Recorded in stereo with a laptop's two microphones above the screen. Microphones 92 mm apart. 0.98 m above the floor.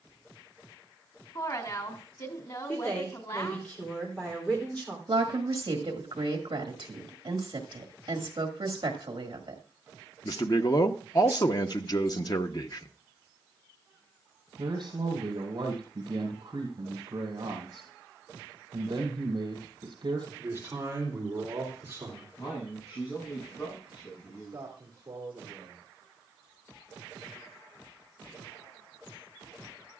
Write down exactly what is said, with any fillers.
Cora now didn't know Could whether they to laugh. May be cured by a written chocolate. Larkin received it with great gratitude and sipped it and spoke respectfully of it. Mister Bigelow also answered Joe's interrogation. Very slowly a light began to creep in his gray eyes, and then he made the scarce. It is time we were off the sun. Mine, she's only dropped, so he stopped and swallowed away.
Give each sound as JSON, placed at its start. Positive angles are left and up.
{"t": 1.4, "sound": "a woman speaking", "side_deg": 50, "distance_m": 3.0}
{"t": 2.7, "sound": "a woman speaking", "side_deg": 15, "distance_m": 3.0}
{"t": 5.1, "sound": "a woman speaking", "side_deg": -60, "distance_m": 2.0}
{"t": 10.2, "sound": "a man speaking", "side_deg": 45, "distance_m": 0.9}
{"t": 14.6, "sound": "a man speaking", "side_deg": -60, "distance_m": 5.5}
{"t": 20.4, "sound": "a man speaking", "side_deg": -30, "distance_m": 3.0}
{"t": 22.4, "sound": "a man speaking", "side_deg": 55, "distance_m": 8.0}
{"t": 24.3, "sound": "a man speaking", "side_deg": -45, "distance_m": 2.0}